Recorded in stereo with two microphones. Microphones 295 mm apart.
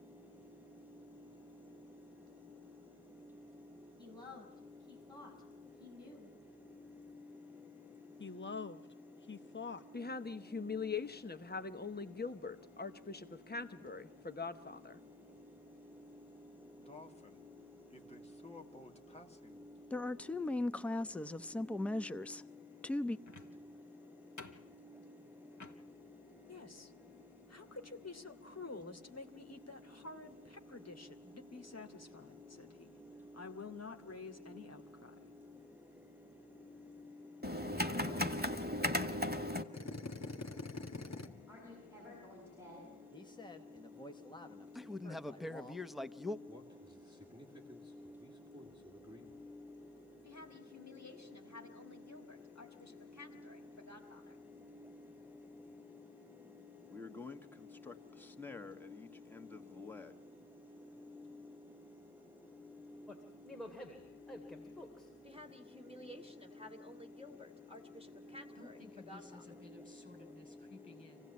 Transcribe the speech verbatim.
He loved, he thought, he knew. He loved, he thought. He had the humiliation of having only Gilbert, Archbishop of Canterbury, for godfather. Dolphin, if they saw a boat passing. There are two main classes of simple measures. Two be... Yes. How could you be so cruel as to make me eat that horrid pepper dish? Be satisfied, said he. I will not raise any outcry. Aren't you ever going to bed? He said in a voice loud enough. I wouldn't have a pair of ears like you. What is the significance of these points of agreement? We had the humiliation of having only Gilbert, Archbishop of Canterbury, for godfather. We are going to construct a snare at each end of the lead. What? Name of heaven, I've kept books. We had the humiliation of having only Gilbert, Archbishop of Canterbury, for godfather. I think of this as a bit of sordidness creeping in.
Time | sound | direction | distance
4.0 | a woman speaking | 15° left (ahead or behind) | 7.5 m
8.2 | a woman speaking | 40° left (ahead or behind) | 0.8 m
9.9 | a woman speaking | 35° left (ahead or behind) | 0.9 m
16.8 | a man speaking | 20° left (ahead or behind) | 2 m
19.9 | a woman speaking | 5° left (ahead or behind) | 0.6 m
23.3 | a cupboard door | 75° left (ahead or behind) | 1.8 m
26.5 | a woman speaking | 60° left (ahead or behind) | 2.5 m
31.5 | a woman speaking | 60° left (ahead or behind) | 2.0 m
37.4 | typing on a keyboard | 35° right (ahead or behind) | 1.1 m
39.7 | a drill | 60° left (ahead or behind) | 1.8 m
41.5 | a woman speaking | 10° right (ahead or behind) | 7.5 m
43.1 | a man speaking | 15° left (ahead or behind) | 1.4 m
44.8 | a man speaking | centre (ahead or behind) | 0.8 m
46.5 | a man speaking | 15° right (ahead or behind) | 2.5 m
50.2 | a woman speaking | 65° left (ahead or behind) | 5 m
56.9 | a man speaking | 5° left (ahead or behind) | 1.5 m
63.1 | a man speaking | centre (ahead or behind) | 2.5 m
65.2 | a woman speaking | 20° right (ahead or behind) | 3 m
68.5 | a woman speaking | 30° right (ahead or behind) | 6 m